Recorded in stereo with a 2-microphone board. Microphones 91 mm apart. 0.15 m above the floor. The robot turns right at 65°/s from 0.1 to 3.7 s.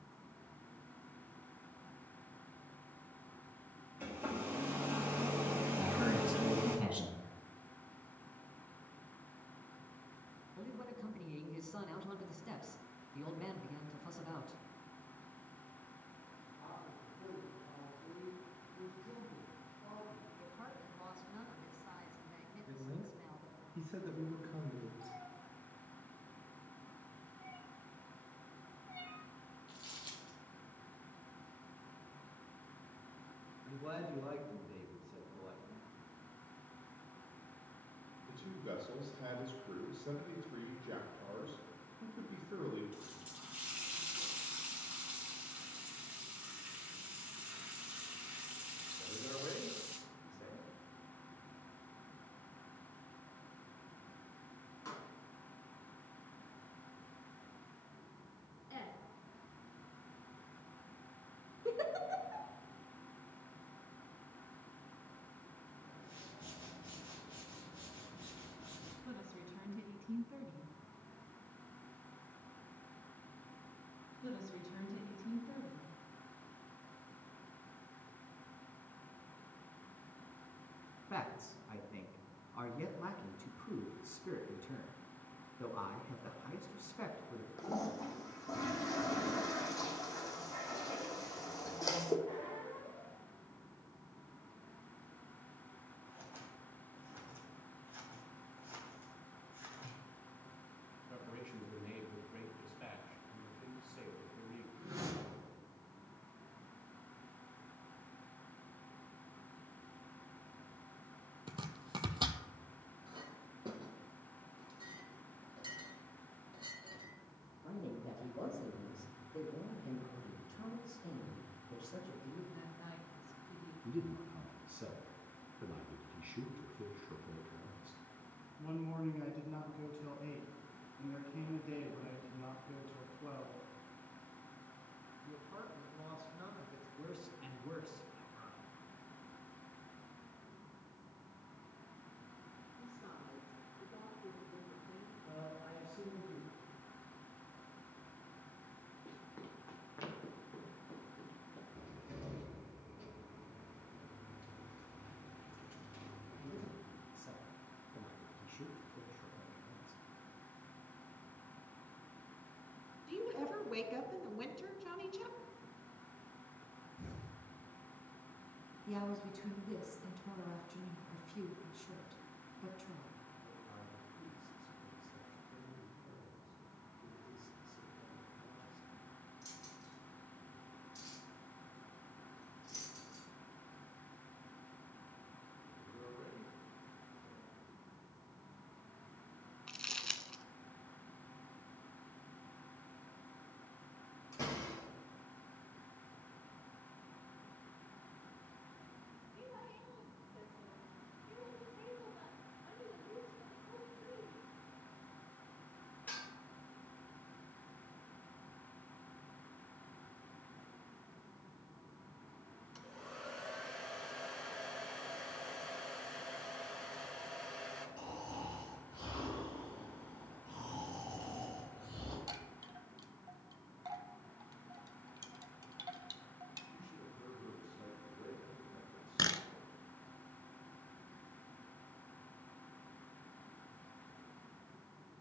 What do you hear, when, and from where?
4.0 s a hair dryer: 25° right (ahead or behind), 1.9 m
5.8 s a man speaking: 15° right (ahead or behind), 1.9 m
10.6 s a man speaking: 5° left (ahead or behind), 1.1 m
16.6 s a man speaking: 50° left (ahead or behind), 4.5 m
20.4 s a woman speaking: 15° right (ahead or behind), 1.0 m
22.7 s a man speaking: 25° right (ahead or behind), 1.9 m
25.0 s a cat meowing: 35° right (ahead or behind), 1.7 m
29.7 s crumpling: 60° left (ahead or behind), 3 m
33.6 s a man speaking: 10° left (ahead or behind), 1.8 m
38.3 s a man speaking: 60° right (ahead or behind), 2 m
42.9 s a running tap: 15° right (ahead or behind), 2 m
49.0 s a man speaking: 45° left (ahead or behind), 2.5 m
54.9 s a pop: 35° left (ahead or behind), 1.6 m
58.7 s a woman speaking: 35° left (ahead or behind), 2 m
61.6 s a giggle: 40° right (ahead or behind), 0.8 m
65.8 s a whoosh: 60° left (ahead or behind), 2.5 m
69.0 s a woman speaking: 25° right (ahead or behind), 1.1 m
74.2 s a woman speaking: 45° left (ahead or behind), 2.5 m
81.1 s a man speaking: 25° left (ahead or behind), 1.1 m
87.6 s a toilet flushing: 40° left (ahead or behind), 1.4 m
92.3 s a squeak: 70° left (ahead or behind), 3.5 m
96.1 s scissors: 20° right (ahead or behind), 2 m
101.0 s a man speaking: 10° right (ahead or behind), 2.5 m
104.8 s a whoosh: 40° right (ahead or behind), 1.6 m
111.5 s chopping: 60° right (ahead or behind), 0.7 m
113.1 s a clink: 60° right (ahead or behind), 1.4 m
117.6 s a man speaking: 60° left (ahead or behind), 3.5 m
122.5 s a woman speaking: 35° left (ahead or behind), 1.5 m
123.8 s a man speaking: 20° right (ahead or behind), 1.3 m
128.6 s a man speaking: 15° left (ahead or behind), 1.4 m
135.2 s a woman speaking: 30° right (ahead or behind), 1.3 m
137.0 s a man speaking: 10° right (ahead or behind), 1.4 m
142.8 s a woman speaking: 50° left (ahead or behind), 3.5 m
145.2 s a man speaking: 30° left (ahead or behind), 2 m
149.1 s running footsteps: 20° left (ahead or behind), 1.9 m; by 151.7 s 55° left (ahead or behind), 3.5 m
151.8 s a cupboard door: 15° right (ahead or behind), 1.9 m
156.4 s a man speaking: 20° left (ahead or behind), 1.1 m
163.1 s a woman speaking: centre (ahead or behind), 1.3 m
167.0 s an explosion: 20° left (ahead or behind), 1.6 m
168.9 s a woman speaking: 5° left (ahead or behind), 1.5 m
173.4 s a man speaking: 60° left (ahead or behind), 4 m
179.4 s keys jangling: 35° left (ahead or behind), 4 m
185.7 s a man speaking: 35° left (ahead or behind), 1.9 m
189.7 s crumpling: 10° left (ahead or behind), 0.6 m
194.3 s a door slam: 40° left (ahead or behind), 2 m
199.3 s a woman speaking: 20° left (ahead or behind), 3 m
206.1 s dishes clattering: 20° left (ahead or behind), 2.5 m
212.8 s a hair dryer: 10° left (ahead or behind), 1.4 m
218.0 s snoring: 65° left (ahead or behind), 3.5 m
222.3 s a chime: 45° right (ahead or behind), 0.7 m
226.7 s a man speaking: 65° left (ahead or behind), 4.5 m
229.2 s a camera shutter: 45° left (ahead or behind), 0.6 m